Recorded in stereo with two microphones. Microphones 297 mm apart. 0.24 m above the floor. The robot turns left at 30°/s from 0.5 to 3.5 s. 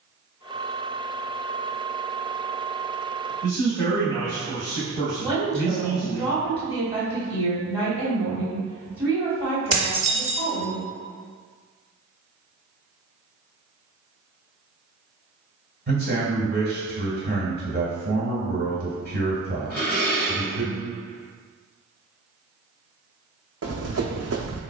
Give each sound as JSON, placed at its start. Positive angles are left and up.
{"t": 3.4, "sound": "a man speaking", "side_deg": 10, "distance_m": 1.4}
{"t": 5.2, "sound": "a woman speaking", "side_deg": -20, "distance_m": 1.7}
{"t": 9.7, "sound": "dishes clattering", "side_deg": -20, "distance_m": 0.7}
{"t": 15.9, "sound": "a man speaking", "side_deg": -30, "distance_m": 1.4}
{"t": 19.7, "sound": "dishes clattering", "side_deg": 35, "distance_m": 1.2}
{"t": 23.6, "sound": "running footsteps", "side_deg": -50, "distance_m": 0.7}